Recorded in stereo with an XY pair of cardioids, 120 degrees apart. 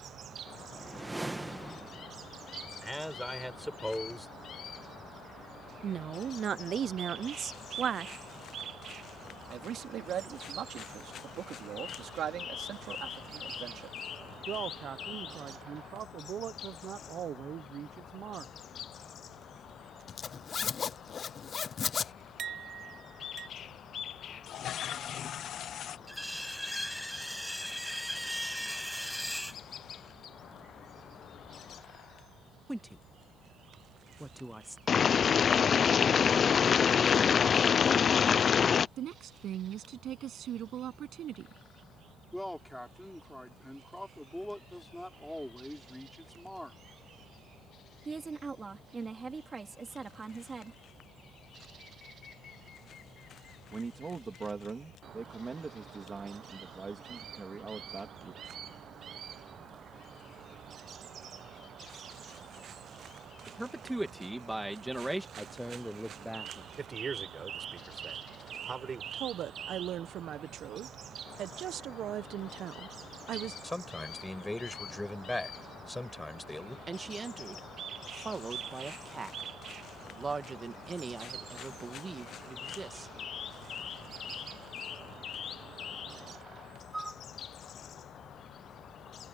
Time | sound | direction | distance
0.7 | a whoosh | 10° right | ?
2.8 | a man speaking | straight ahead | ?
5.8 | a woman speaking | 45° right | ?
9.5 | a man speaking | 55° right | ?
14.5 | a man speaking | 50° right | ?
20.1 | a zipper | 35° left | ?
22.4 | a clink | 50° right | ?
24.5 | a toilet flushing | 55° left | ?
26.1 | cutlery clinking | straight ahead | ?
32.7 | a woman speaking | 5° right | ?
34.9 | boiling | 35° left | ?
39.0 | a woman speaking | 55° right | ?
42.3 | a man speaking | straight ahead | ?
48.0 | a woman speaking | 25° right | ?
53.7 | a man speaking | 25° right | ?
63.5 | a man speaking | 10° right | ?
65.4 | a man speaking | 5° right | ?
66.8 | a man speaking | 30° right | ?
69.1 | a woman speaking | 60° right | ?
73.6 | a man speaking | 10° left | ?
76.9 | a woman speaking | 25° right | ?
86.9 | a flute | 10° right | ?